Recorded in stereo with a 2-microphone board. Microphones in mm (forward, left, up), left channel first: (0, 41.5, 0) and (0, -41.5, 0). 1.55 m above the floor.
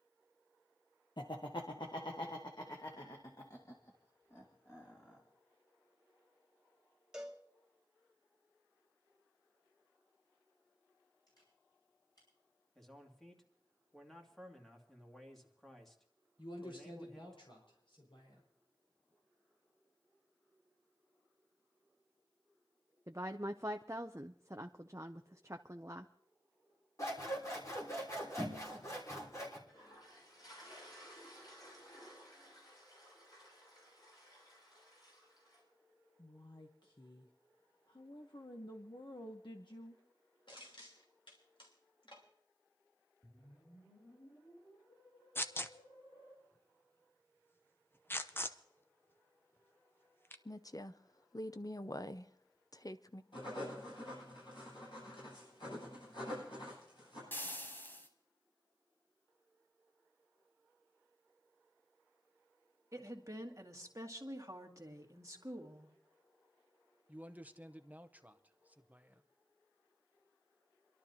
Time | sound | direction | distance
1.2 | laughter | 60° left (ahead or behind) | 1.0 m
7.1 | a cowbell | 5° right (ahead or behind) | 1.5 m
11.3 | a camera shutter | 55° left (ahead or behind) | 9 m
12.8 | a man speaking | centre (ahead or behind) | 2.5 m
16.4 | a man speaking | 80° left | 4.5 m
23.1 | a woman speaking | 35° right (ahead or behind) | 0.5 m
27.0 | scissors | 40° left (ahead or behind) | 3.5 m
29.7 | a toilet flushing | 55° left (ahead or behind) | 7 m
36.2 | a woman speaking | 65° left (ahead or behind) | 1.0 m
40.5 | crushing | 75° left (ahead or behind) | 3.5 m
43.2 | a whoosh | 75° left (ahead or behind) | 3.5 m
45.4 | tearing paper | 25° left (ahead or behind) | 0.7 m
50.5 | a woman speaking | 45° left (ahead or behind) | 0.6 m
53.3 | writing | 70° left (ahead or behind) | 10 m
57.3 | frying | 20° left (ahead or behind) | 1.6 m
62.9 | a woman speaking | 40° right (ahead or behind) | 1.9 m
67.1 | a man speaking | 20° right (ahead or behind) | 0.8 m